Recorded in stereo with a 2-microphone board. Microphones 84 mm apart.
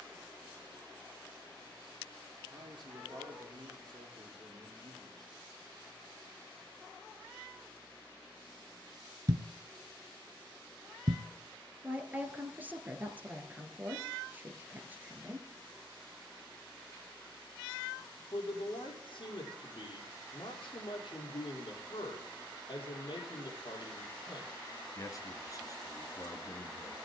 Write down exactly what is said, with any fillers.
Why, I have come for supper. That's what I have come for, shrieked Prince, trembling. For the delight seemeth to be not so much in doing the hurt as in making the party repent. Yes, dear sister, replied Benny Hill.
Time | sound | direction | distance
2.5 | a man speaking | 50° right (ahead or behind) | 3.5 m
9.3 | a thud | 50° right (ahead or behind) | 0.6 m
11.8 | a woman speaking | 20° right (ahead or behind) | 2 m
18.3 | a man speaking | 65° left (ahead or behind) | 4 m
25.0 | a man speaking | 40° left (ahead or behind) | 1.4 m